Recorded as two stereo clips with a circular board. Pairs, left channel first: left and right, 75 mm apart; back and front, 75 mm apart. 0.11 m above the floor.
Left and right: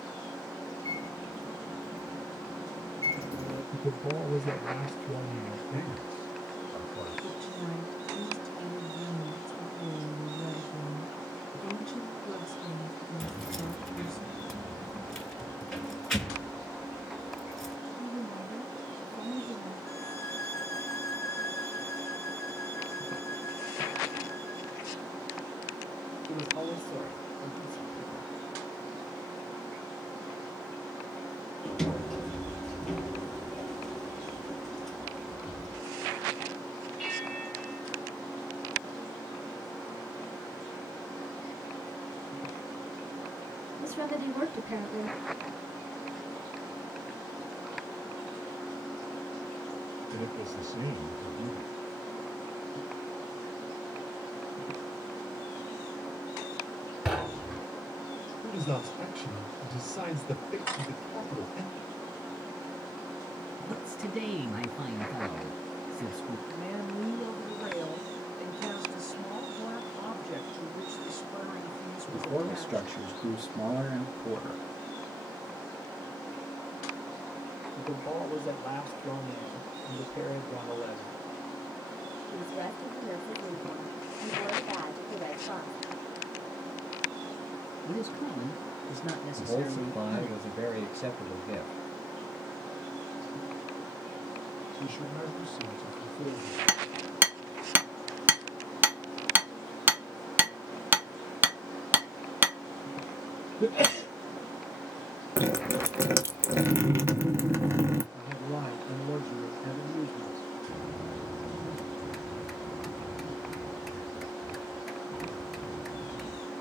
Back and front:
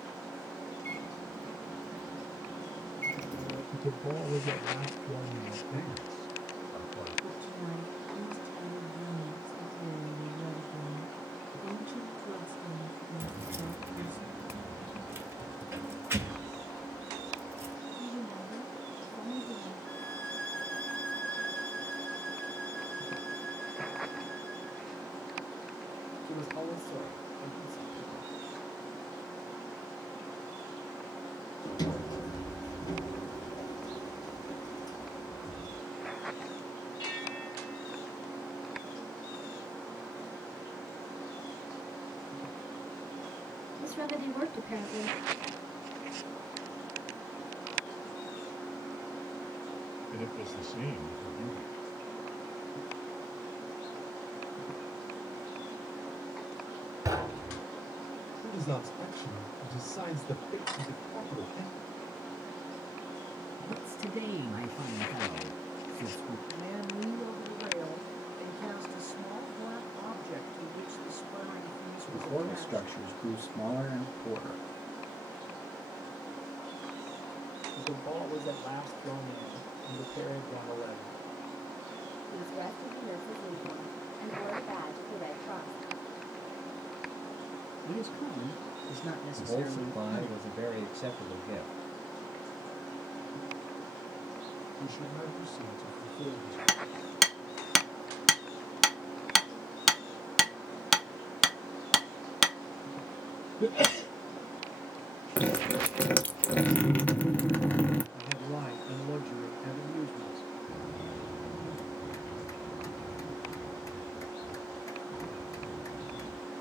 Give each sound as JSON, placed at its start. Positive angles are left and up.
{"t": 0.8, "sound": "a microwave", "azimuth_deg": 125, "distance_m": 2.0}
{"t": 3.7, "sound": "a man speaking", "azimuth_deg": -10, "distance_m": 1.5}
{"t": 5.7, "sound": "a man speaking", "azimuth_deg": 150, "distance_m": 3.0}
{"t": 7.2, "sound": "a woman speaking", "azimuth_deg": 15, "distance_m": 1.5}
{"t": 13.2, "sound": "keys jangling", "azimuth_deg": 5, "distance_m": 0.9}
{"t": 18.0, "sound": "a woman speaking", "azimuth_deg": -95, "distance_m": 2.0}
{"t": 19.9, "sound": "a violin", "azimuth_deg": 110, "distance_m": 0.7}
{"t": 26.2, "sound": "a man speaking", "azimuth_deg": 170, "distance_m": 2.5}
{"t": 31.6, "sound": "a sliding door", "azimuth_deg": 175, "distance_m": 0.8}
{"t": 37.0, "sound": "a bell", "azimuth_deg": 175, "distance_m": 3.0}
{"t": 43.8, "sound": "a woman speaking", "azimuth_deg": -60, "distance_m": 1.6}
{"t": 50.1, "sound": "a man speaking", "azimuth_deg": -95, "distance_m": 2.0}
{"t": 57.0, "sound": "knocking", "azimuth_deg": -10, "distance_m": 1.1}
{"t": 58.4, "sound": "a man speaking", "azimuth_deg": 180, "distance_m": 2.5}
{"t": 60.7, "sound": "a camera shutter", "azimuth_deg": 155, "distance_m": 2.0}
{"t": 63.7, "sound": "a man speaking", "azimuth_deg": -20, "distance_m": 1.9}
{"t": 66.5, "sound": "a woman speaking", "azimuth_deg": 25, "distance_m": 1.1}
{"t": 72.1, "sound": "a man speaking", "azimuth_deg": -155, "distance_m": 1.3}
{"t": 77.8, "sound": "a man speaking", "azimuth_deg": 160, "distance_m": 2.5}
{"t": 82.3, "sound": "a woman speaking", "azimuth_deg": 145, "distance_m": 2.5}
{"t": 87.8, "sound": "a man speaking", "azimuth_deg": 140, "distance_m": 2.5}
{"t": 89.4, "sound": "a man speaking", "azimuth_deg": -50, "distance_m": 1.6}
{"t": 94.8, "sound": "a man speaking", "azimuth_deg": 160, "distance_m": 2.5}
{"t": 96.7, "sound": "hammering", "azimuth_deg": -95, "distance_m": 0.6}
{"t": 103.6, "sound": "a sneeze", "azimuth_deg": 145, "distance_m": 2.5}
{"t": 105.4, "sound": "dripping", "azimuth_deg": -125, "distance_m": 0.5}
{"t": 108.1, "sound": "a man speaking", "azimuth_deg": -85, "distance_m": 1.8}
{"t": 110.7, "sound": "a bell", "azimuth_deg": 180, "distance_m": 0.9}